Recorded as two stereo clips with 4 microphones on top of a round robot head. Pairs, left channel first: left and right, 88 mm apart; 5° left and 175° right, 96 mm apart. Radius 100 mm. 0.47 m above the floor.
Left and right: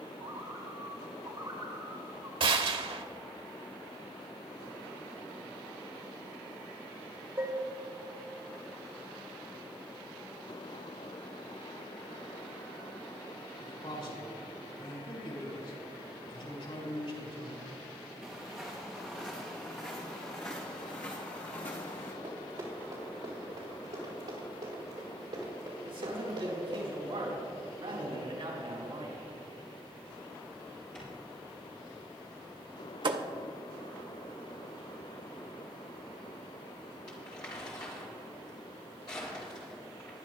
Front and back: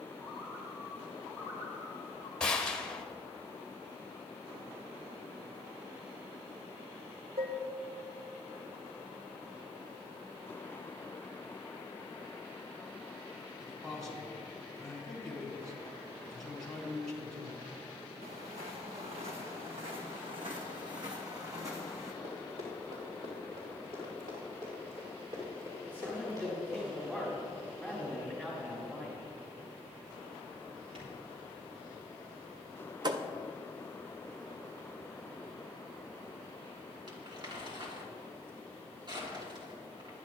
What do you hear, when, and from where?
0.2 s a bird: 120° right, 3 m
2.4 s a gunshot: 80° right, 0.9 m
7.4 s dishes clattering: 155° right, 1.5 m
13.6 s a man speaking: 90° left, 4.5 m
18.2 s footsteps: straight behind, 3 m; by 22.1 s 120° left, 2.5 m
22.2 s running footsteps: 140° right, 3.5 m; by 26.8 s 120° right, 5.5 m
25.8 s a man speaking: 100° right, 3.5 m
30.9 s tapping: 160° left, 4 m
33.0 s a thud: 125° right, 0.5 m
37.1 s crumpling: 145° left, 2.5 m